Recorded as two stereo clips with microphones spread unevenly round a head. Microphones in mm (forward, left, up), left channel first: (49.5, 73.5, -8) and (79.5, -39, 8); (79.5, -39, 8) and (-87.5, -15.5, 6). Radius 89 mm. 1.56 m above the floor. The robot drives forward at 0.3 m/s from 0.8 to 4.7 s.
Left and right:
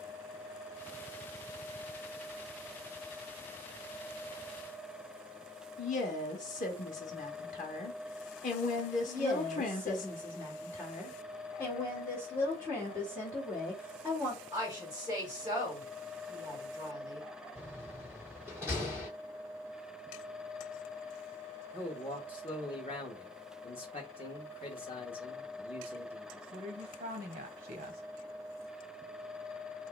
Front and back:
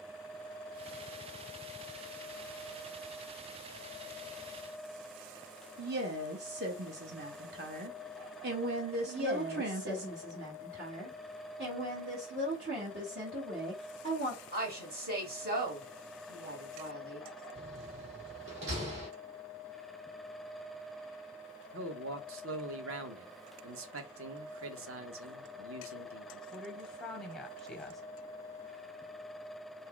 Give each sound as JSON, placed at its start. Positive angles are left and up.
{"t": 5.8, "sound": "a woman speaking", "azimuth_deg": 135, "distance_m": 0.6}
{"t": 9.1, "sound": "a woman speaking", "azimuth_deg": -170, "distance_m": 1.6}
{"t": 14.5, "sound": "a woman speaking", "azimuth_deg": -155, "distance_m": 1.6}
{"t": 17.6, "sound": "a door slam", "azimuth_deg": -170, "distance_m": 1.7}
{"t": 21.7, "sound": "a man speaking", "azimuth_deg": 170, "distance_m": 0.6}
{"t": 26.5, "sound": "a woman speaking", "azimuth_deg": -95, "distance_m": 0.9}